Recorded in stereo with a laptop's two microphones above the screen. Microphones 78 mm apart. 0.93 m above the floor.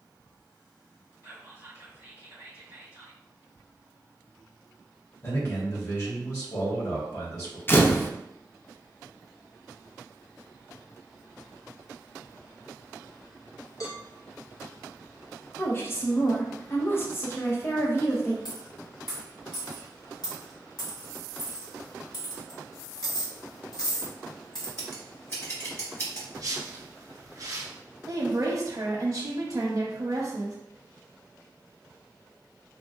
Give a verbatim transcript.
And again, the vision was swallowed up by this report. I wish to see more. I must secure a fairer view of the... They embraced her, and she returned their caresses.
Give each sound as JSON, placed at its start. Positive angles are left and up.
{"t": 1.2, "sound": "whispering", "side_deg": 40, "distance_m": 1.2}
{"t": 5.2, "sound": "a man speaking", "side_deg": 45, "distance_m": 1.9}
{"t": 7.7, "sound": "a camera shutter", "side_deg": 25, "distance_m": 0.5}
{"t": 13.8, "sound": "a cowbell", "side_deg": 50, "distance_m": 0.7}
{"t": 15.6, "sound": "a woman speaking", "side_deg": 35, "distance_m": 0.5}
{"t": 18.4, "sound": "a dropped coin", "side_deg": 70, "distance_m": 1.8}
{"t": 24.8, "sound": "scissors", "side_deg": 30, "distance_m": 1.2}
{"t": 26.4, "sound": "a whoosh", "side_deg": -50, "distance_m": 0.7}
{"t": 28.1, "sound": "a woman speaking", "side_deg": -45, "distance_m": 0.7}